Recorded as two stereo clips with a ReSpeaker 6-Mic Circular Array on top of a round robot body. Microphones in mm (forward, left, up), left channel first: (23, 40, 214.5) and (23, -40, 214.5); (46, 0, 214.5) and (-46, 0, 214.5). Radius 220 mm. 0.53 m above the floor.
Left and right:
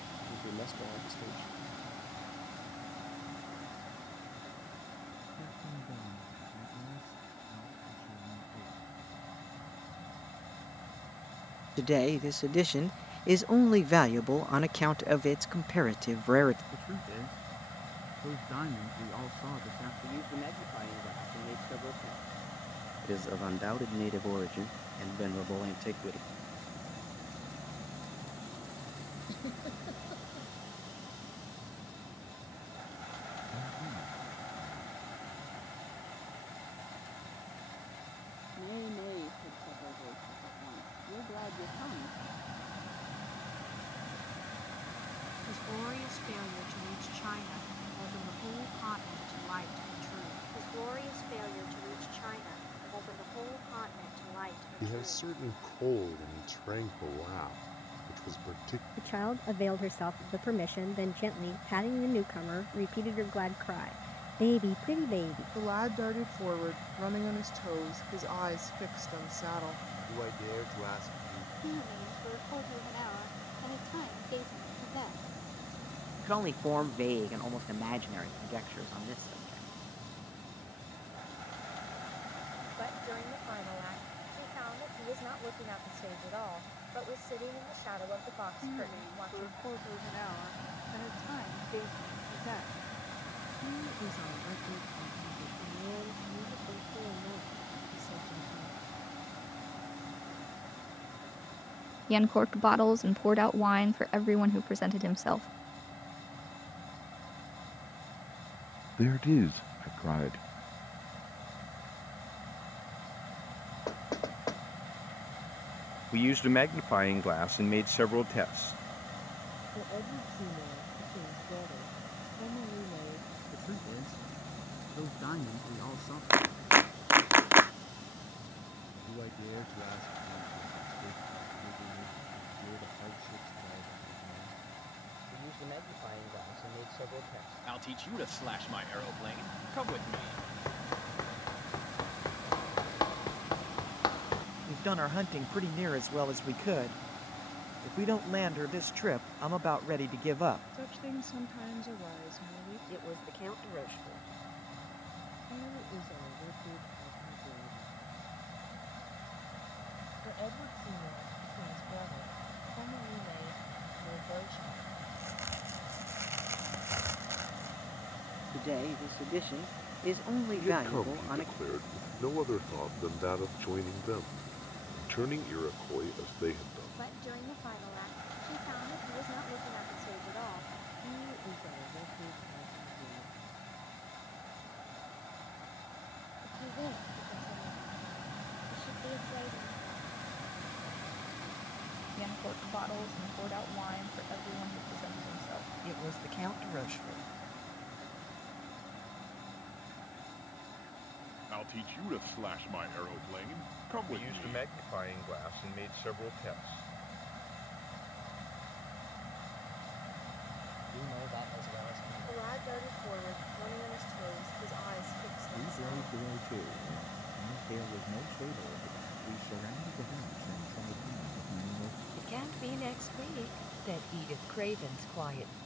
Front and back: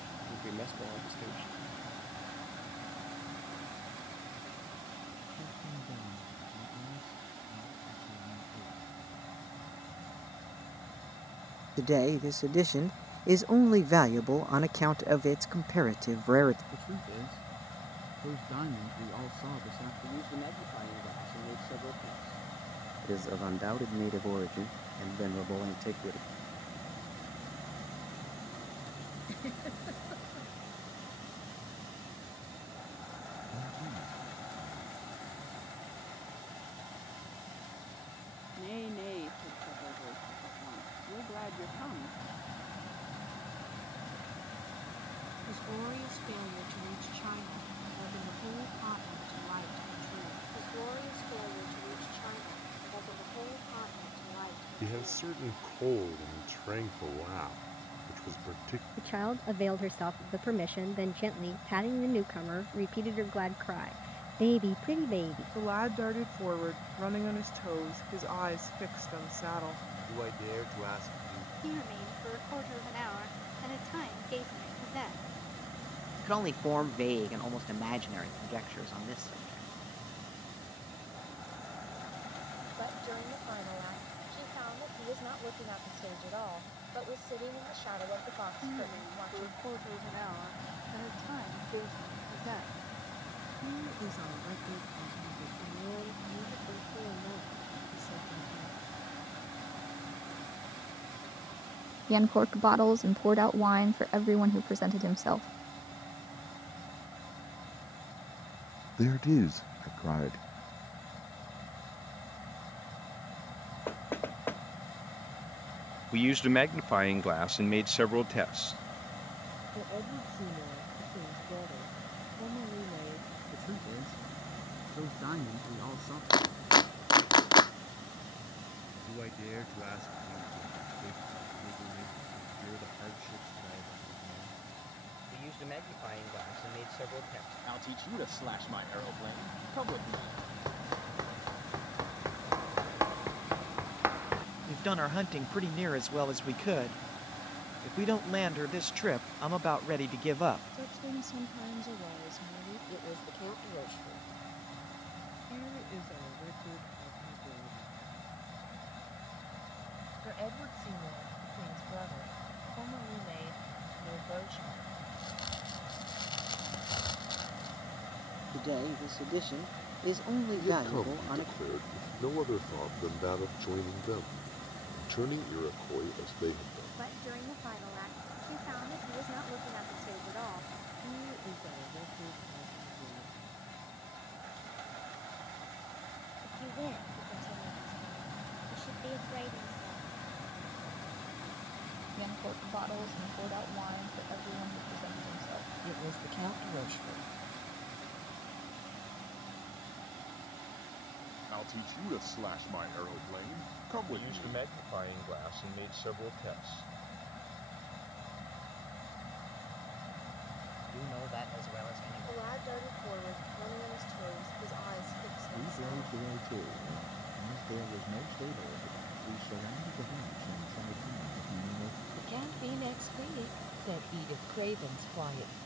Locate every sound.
0.2 s a man speaking: 105° left
5.4 s a man speaking: 150° left
11.8 s a man speaking: 175° right
16.7 s a man speaking: 160° right
20.0 s a man speaking: 30° left
23.0 s a man speaking: 175° left
29.3 s a giggle: 75° left
33.5 s a man speaking: 165° right
38.6 s a woman speaking: 80° left
45.5 s a woman speaking: straight behind
50.5 s a woman speaking: 15° left
54.8 s a man speaking: 120° left
59.0 s a woman speaking: 120° left
65.5 s a woman speaking: 120° right
70.0 s a man speaking: 125° left
71.6 s a woman speaking: 90° left
76.2 s a man speaking: 110° right
82.8 s a woman speaking: 145° right
88.6 s a woman speaking: 135° left
93.6 s a woman speaking: 130° left
95.6 s a woman speaking: 55° right
102.1 s a woman speaking: straight behind
109.0 s a man speaking: 35° left
113.9 s knocking: 65° left
116.1 s a man speaking: 105° left
119.8 s a woman speaking: 125° left
123.5 s a man speaking: 130° left
126.3 s a clap: 30° right
128.9 s a man speaking: 100° left
135.3 s a man speaking: 90° right
137.7 s a man speaking: 175° right
139.9 s running footsteps: 140° left; by 144.4 s 115° left
144.7 s a man speaking: 105° right
150.7 s a woman speaking: 160° left
152.9 s a woman speaking: 20° left
155.5 s a woman speaking: 80° left
160.2 s a woman speaking: 100° left
165.1 s a crack: 35° right
168.5 s a man speaking: 155° right
170.5 s a man speaking: 25° left
177.0 s a woman speaking: 125° left
181.0 s a woman speaking: 115° left
186.4 s a woman speaking: 90° left
192.2 s a woman speaking: 145° left
195.8 s a woman speaking: 170° left
201.5 s a man speaking: 150° right
204.1 s a man speaking: 155° left
210.9 s a man speaking: 80° right
212.3 s a woman speaking: 45° left
215.5 s a man speaking: 145° left
222.2 s a woman speaking: 165° left